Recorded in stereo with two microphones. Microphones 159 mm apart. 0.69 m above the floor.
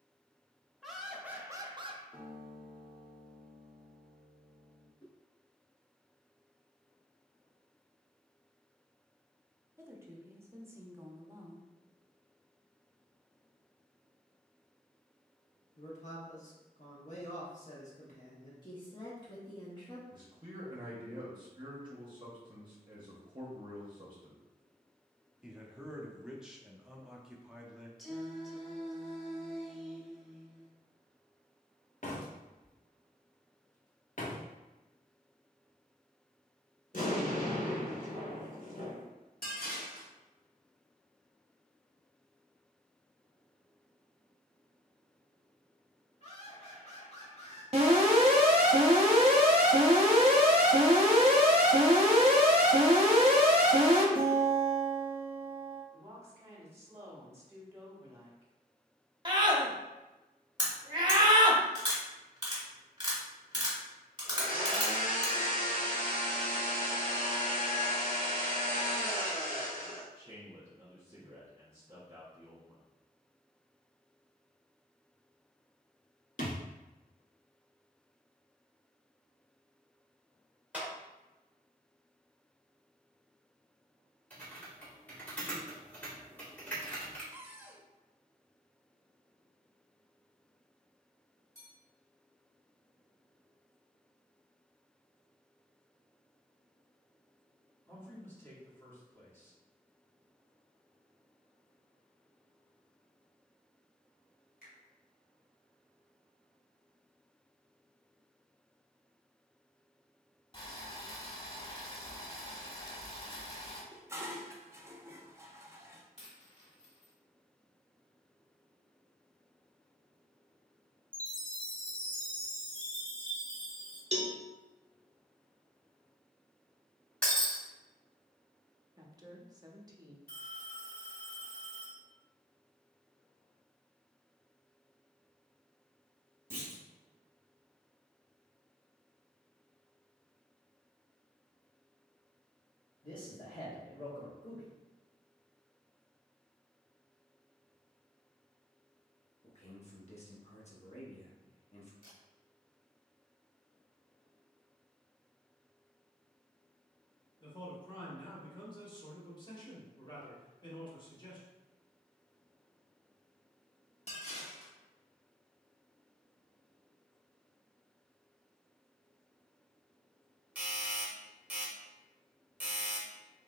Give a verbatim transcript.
Hitherto he has been seen going alone. Your papa's gone way off, said his companion. He slept with the untrustworthy. As clear an idea of spiritual substance as of corporeal substance. He had heard of rich and unoccupied land. Time. Humphrey must take the first place. Chapter seventeen. This is the head of a Rokurokuri. Who came from distant parts of Arabia and from the thought of crime now becomes a sort of obsession, or rather, an auto-suggestion.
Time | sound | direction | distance
0.8 | laughter | centre (ahead or behind) | 1.1 m
2.1 | a guitar | 10° right (ahead or behind) | 1.0 m
5.0 | a whoosh | 30° left (ahead or behind) | 1.0 m
9.8 | a woman speaking | 15° right (ahead or behind) | 0.8 m
15.8 | a man speaking | 50° left (ahead or behind) | 0.9 m
18.6 | a woman speaking | 30° left (ahead or behind) | 0.8 m
20.1 | a man speaking | 30° right (ahead or behind) | 0.8 m
25.4 | a man speaking | 5° right (ahead or behind) | 0.8 m
28.0 | singing | centre (ahead or behind) | 0.9 m
32.0 | a door slam | 55° left (ahead or behind) | 0.9 m
36.9 | an explosion | 60° left (ahead or behind) | 1.7 m
39.4 | dishes clattering | 70° left (ahead or behind) | 1.1 m
46.2 | laughter | 45° left (ahead or behind) | 1.8 m
47.7 | an alarm | 40° right (ahead or behind) | 0.9 m
54.1 | a guitar | 65° left (ahead or behind) | 2.0 m
55.9 | a woman speaking | 15° right (ahead or behind) | 1.2 m
59.2 | a scream | 30° right (ahead or behind) | 1.0 m
60.6 | cutlery clinking | 25° right (ahead or behind) | 1.6 m
64.2 | a blender | 70° left (ahead or behind) | 1.9 m
70.2 | a man speaking | 25° right (ahead or behind) | 1.5 m
76.4 | a thud | 60° left (ahead or behind) | 1.1 m
80.7 | a clap | 10° right (ahead or behind) | 2.0 m
84.3 | typing on a keyboard | 10° left (ahead or behind) | 1.9 m
87.3 | a cupboard door | 15° right (ahead or behind) | 0.6 m
91.5 | a bell | 20° left (ahead or behind) | 1.7 m
97.9 | a man speaking | 15° left (ahead or behind) | 1.8 m
104.6 | a finger snap | 65° left (ahead or behind) | 1.9 m
110.5 | boiling | 35° left (ahead or behind) | 1.3 m
113.9 | dishes clattering | 15° right (ahead or behind) | 0.6 m
116.2 | a dropped coin | 45° left (ahead or behind) | 1.1 m
121.1 | a chime | 10° left (ahead or behind) | 1.1 m
124.1 | a cowbell | 45° right (ahead or behind) | 0.6 m
127.2 | breaking glass | 5° left (ahead or behind) | 1.9 m
129.0 | a woman speaking | 25° right (ahead or behind) | 0.7 m
130.3 | a phone ringing | 75° left (ahead or behind) | 1.8 m
136.5 | a clunk | 20° right (ahead or behind) | 1.6 m
143.0 | a man speaking | 65° left (ahead or behind) | 1.5 m
149.4 | a man speaking | 45° left (ahead or behind) | 0.8 m
152.0 | a camera shutter | 65° left (ahead or behind) | 1.7 m
157.4 | a man speaking | 30° left (ahead or behind) | 1.3 m
164.1 | dishes clattering | 45° left (ahead or behind) | 0.9 m
170.6 | a doorbell | 10° right (ahead or behind) | 1.2 m